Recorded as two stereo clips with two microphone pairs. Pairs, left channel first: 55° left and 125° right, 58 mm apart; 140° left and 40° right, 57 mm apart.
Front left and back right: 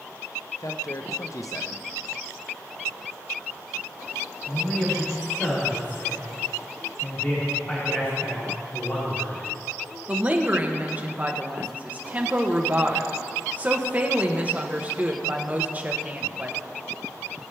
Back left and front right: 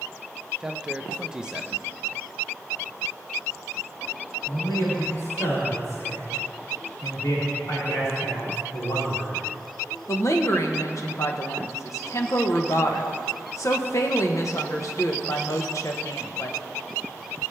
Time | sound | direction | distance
0.6 | a man speaking | 35° left | 0.7 m
4.5 | a man speaking | 115° left | 4.5 m
10.1 | a woman speaking | 175° left | 1.3 m